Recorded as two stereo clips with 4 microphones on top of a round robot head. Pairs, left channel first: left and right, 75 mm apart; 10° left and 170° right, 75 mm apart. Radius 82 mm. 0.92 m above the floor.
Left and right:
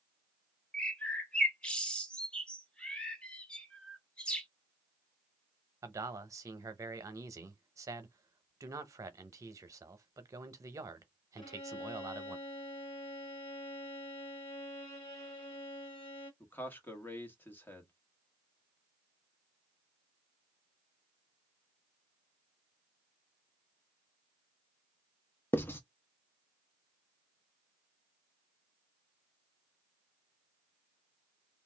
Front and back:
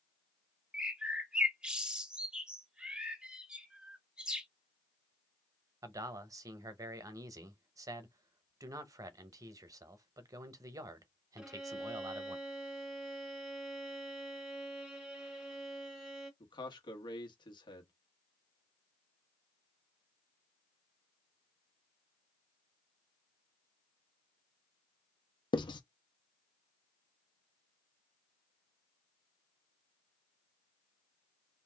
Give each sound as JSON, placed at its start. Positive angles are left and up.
{"t": 0.7, "sound": "a bird", "azimuth_deg": 135, "distance_m": 0.9}
{"t": 5.8, "sound": "a man speaking", "azimuth_deg": -135, "distance_m": 0.7}
{"t": 11.4, "sound": "a violin", "azimuth_deg": 110, "distance_m": 0.9}
{"t": 16.4, "sound": "a man speaking", "azimuth_deg": 25, "distance_m": 1.3}
{"t": 25.5, "sound": "writing", "azimuth_deg": 25, "distance_m": 0.7}